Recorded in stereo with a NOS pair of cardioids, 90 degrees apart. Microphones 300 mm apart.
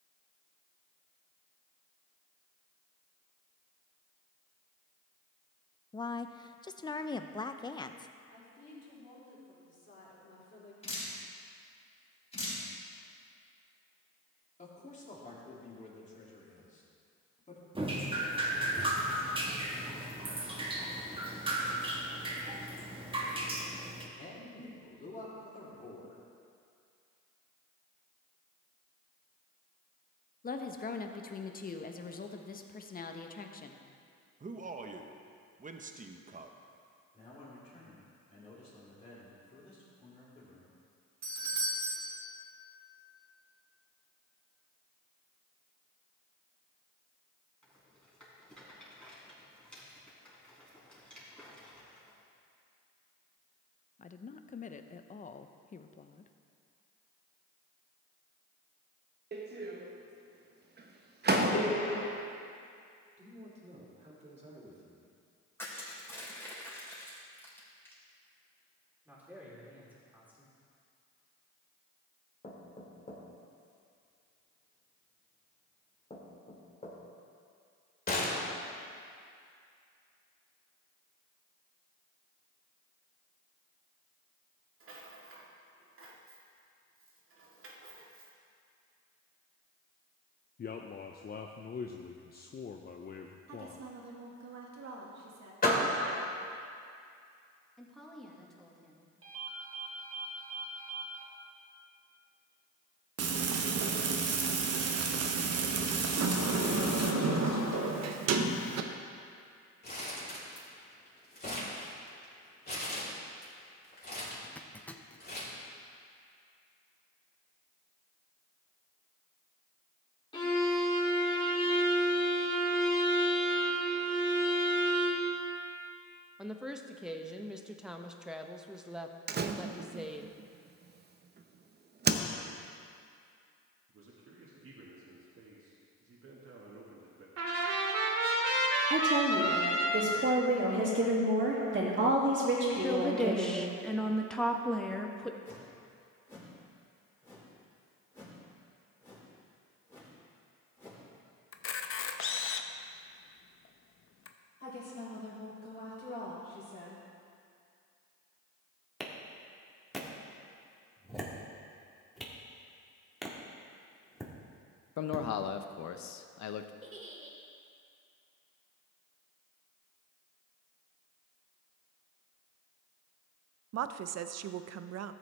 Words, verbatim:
Why, just an army of black ants. I faint to wanted from the sight of my fellow creatures. Of course the heart will be where the treasure is. But and it blew up with a roar. Love has grown up between the two as a result of this personality attraction. Who are you? Whence do you come? Now on returning, I noticed on the bed in the furthest corner of the room. I did not commit it at all, he replied. Me too. Do you want to know how things are with you? Not very good, answered Constance. The outlaws laughed noisily and swore by way of reply. I guess my mother won't go after all, she said. And Pollyanna told him. On the first occasion, Mister Thomas Traddles was left, let me say, it was a curious eagerness in his face as he bent down and opened his bed. I tell you, this poor widow has given more than all these rich people. Fill the dish, and on the top layer put. I guess my mother won't go after all, she said. From Norhala, of course, I looked. Maudford says she will come round.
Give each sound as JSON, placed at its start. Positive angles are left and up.
{"t": 5.9, "sound": "a woman speaking", "azimuth_deg": 15, "distance_m": 0.5}
{"t": 8.3, "sound": "a woman speaking", "azimuth_deg": 40, "distance_m": 4.0}
{"t": 10.8, "sound": "dripping", "azimuth_deg": 20, "distance_m": 4.0}
{"t": 14.6, "sound": "a man speaking", "azimuth_deg": 25, "distance_m": 2.5}
{"t": 17.8, "sound": "dripping", "azimuth_deg": -15, "distance_m": 1.5}
{"t": 24.2, "sound": "a man speaking", "azimuth_deg": 25, "distance_m": 3.5}
{"t": 30.4, "sound": "a woman speaking", "azimuth_deg": 30, "distance_m": 1.0}
{"t": 34.4, "sound": "a man speaking", "azimuth_deg": -25, "distance_m": 0.9}
{"t": 37.1, "sound": "a man speaking", "azimuth_deg": 20, "distance_m": 3.0}
{"t": 41.2, "sound": "a doorbell", "azimuth_deg": -65, "distance_m": 2.0}
{"t": 47.6, "sound": "a rattle", "azimuth_deg": 5, "distance_m": 4.0}
{"t": 54.0, "sound": "a woman speaking", "azimuth_deg": 25, "distance_m": 0.6}
{"t": 59.3, "sound": "a door slam", "azimuth_deg": -35, "distance_m": 1.1}
{"t": 61.5, "sound": "a door slam", "azimuth_deg": 60, "distance_m": 3.5}
{"t": 63.2, "sound": "a man speaking", "azimuth_deg": -20, "distance_m": 3.0}
{"t": 65.6, "sound": "crushing", "azimuth_deg": 5, "distance_m": 4.0}
{"t": 69.0, "sound": "a man speaking", "azimuth_deg": -5, "distance_m": 3.5}
{"t": 72.4, "sound": "knocking", "azimuth_deg": 25, "distance_m": 2.0}
{"t": 78.1, "sound": "a gunshot", "azimuth_deg": 30, "distance_m": 1.9}
{"t": 84.8, "sound": "a rattle", "azimuth_deg": -45, "distance_m": 2.0}
{"t": 90.6, "sound": "a man speaking", "azimuth_deg": 30, "distance_m": 0.6}
{"t": 93.5, "sound": "a woman speaking", "azimuth_deg": -65, "distance_m": 2.0}
{"t": 95.6, "sound": "a door slam", "azimuth_deg": 30, "distance_m": 2.5}
{"t": 97.8, "sound": "a woman speaking", "azimuth_deg": 0, "distance_m": 2.0}
{"t": 99.2, "sound": "a ringtone", "azimuth_deg": -50, "distance_m": 2.0}
{"t": 103.2, "sound": "frying", "azimuth_deg": -55, "distance_m": 1.0}
{"t": 106.1, "sound": "a sliding door", "azimuth_deg": -60, "distance_m": 0.8}
{"t": 109.8, "sound": "crumpling", "azimuth_deg": 30, "distance_m": 3.5}
{"t": 114.4, "sound": "a zipper", "azimuth_deg": 5, "distance_m": 0.6}
{"t": 120.3, "sound": "a violin", "azimuth_deg": 15, "distance_m": 2.5}
{"t": 126.4, "sound": "a woman speaking", "azimuth_deg": 0, "distance_m": 0.9}
{"t": 129.3, "sound": "a door slam", "azimuth_deg": -35, "distance_m": 0.6}
{"t": 133.9, "sound": "a man speaking", "azimuth_deg": -50, "distance_m": 1.9}
{"t": 137.4, "sound": "a trumpet", "azimuth_deg": -60, "distance_m": 1.8}
{"t": 138.9, "sound": "a woman speaking", "azimuth_deg": -40, "distance_m": 2.5}
{"t": 142.8, "sound": "a woman speaking", "azimuth_deg": 0, "distance_m": 1.0}
{"t": 145.4, "sound": "a whoosh", "azimuth_deg": 10, "distance_m": 4.0}
{"t": 151.5, "sound": "a camera shutter", "azimuth_deg": 45, "distance_m": 0.7}
{"t": 154.6, "sound": "a woman speaking", "azimuth_deg": 30, "distance_m": 3.5}
{"t": 159.0, "sound": "a clap", "azimuth_deg": 0, "distance_m": 1.8}
{"t": 165.0, "sound": "a man speaking", "azimuth_deg": 65, "distance_m": 0.7}
{"t": 166.8, "sound": "a giggle", "azimuth_deg": -25, "distance_m": 1.8}
{"t": 173.7, "sound": "a woman speaking", "azimuth_deg": -60, "distance_m": 0.5}